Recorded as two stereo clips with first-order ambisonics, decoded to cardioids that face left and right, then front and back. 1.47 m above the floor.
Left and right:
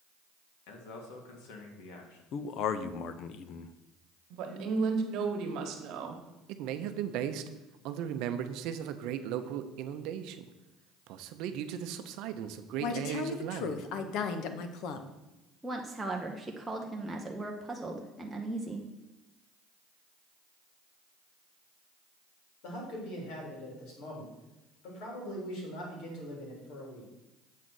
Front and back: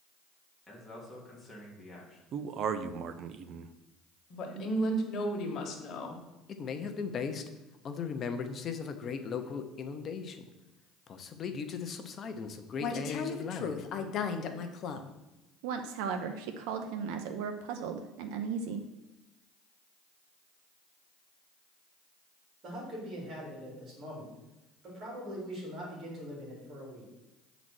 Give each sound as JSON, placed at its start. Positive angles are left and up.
{"t": 0.7, "sound": "a man speaking", "azimuth_deg": 85, "distance_m": 1.8}
{"t": 2.3, "sound": "a man speaking", "azimuth_deg": 135, "distance_m": 0.5}
{"t": 4.3, "sound": "a woman speaking", "azimuth_deg": -55, "distance_m": 1.3}
{"t": 6.5, "sound": "a man speaking", "azimuth_deg": -60, "distance_m": 0.7}
{"t": 12.8, "sound": "a woman speaking", "azimuth_deg": 50, "distance_m": 0.8}
{"t": 15.6, "sound": "a woman speaking", "azimuth_deg": -175, "distance_m": 0.6}
{"t": 22.6, "sound": "a man speaking", "azimuth_deg": 120, "distance_m": 3.0}